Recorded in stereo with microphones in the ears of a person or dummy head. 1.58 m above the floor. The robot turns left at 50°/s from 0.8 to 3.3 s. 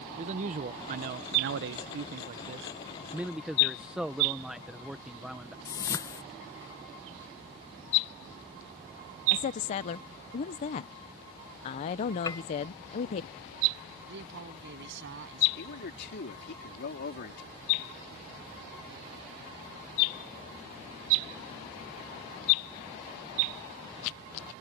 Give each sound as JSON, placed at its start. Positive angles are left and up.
{"t": 0.2, "sound": "a man speaking", "azimuth_deg": -50}
{"t": 5.7, "sound": "a whoosh", "side_deg": 15}
{"t": 9.3, "sound": "a woman speaking", "side_deg": 30}
{"t": 12.3, "sound": "dishes clattering", "side_deg": 20}
{"t": 14.1, "sound": "a man speaking", "side_deg": -70}
{"t": 15.6, "sound": "a man speaking", "side_deg": 60}